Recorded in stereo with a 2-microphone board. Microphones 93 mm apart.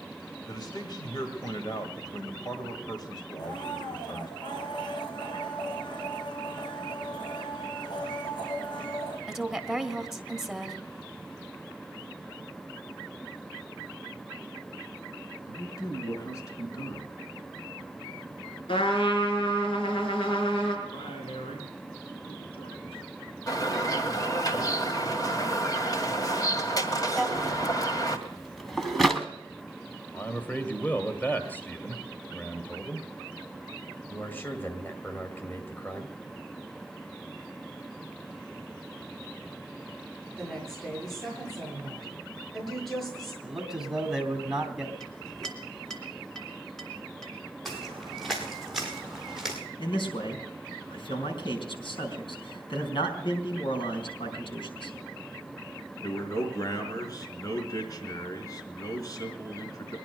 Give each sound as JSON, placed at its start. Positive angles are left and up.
{"t": 0.5, "sound": "a man speaking", "side_deg": 50, "distance_m": 2.0}
{"t": 3.4, "sound": "a blender", "side_deg": 50, "distance_m": 5.0}
{"t": 9.3, "sound": "a woman speaking", "side_deg": -5, "distance_m": 1.4}
{"t": 15.5, "sound": "a man speaking", "side_deg": 35, "distance_m": 4.5}
{"t": 18.7, "sound": "a trumpet", "side_deg": 65, "distance_m": 5.5}
{"t": 20.9, "sound": "a man speaking", "side_deg": 75, "distance_m": 4.0}
{"t": 23.5, "sound": "a bird", "side_deg": 45, "distance_m": 1.9}
{"t": 27.2, "sound": "a drawer", "side_deg": 5, "distance_m": 1.6}
{"t": 30.1, "sound": "a man speaking", "side_deg": 20, "distance_m": 1.9}
{"t": 34.1, "sound": "a man speaking", "side_deg": 20, "distance_m": 2.0}
{"t": 40.4, "sound": "a woman speaking", "side_deg": 5, "distance_m": 7.5}
{"t": 43.4, "sound": "a man speaking", "side_deg": -5, "distance_m": 3.0}
{"t": 45.0, "sound": "a clink", "side_deg": 5, "distance_m": 2.5}
{"t": 47.6, "sound": "footsteps", "side_deg": 0, "distance_m": 6.0}
{"t": 49.8, "sound": "a man speaking", "side_deg": 65, "distance_m": 4.0}
{"t": 56.0, "sound": "a man speaking", "side_deg": 40, "distance_m": 4.0}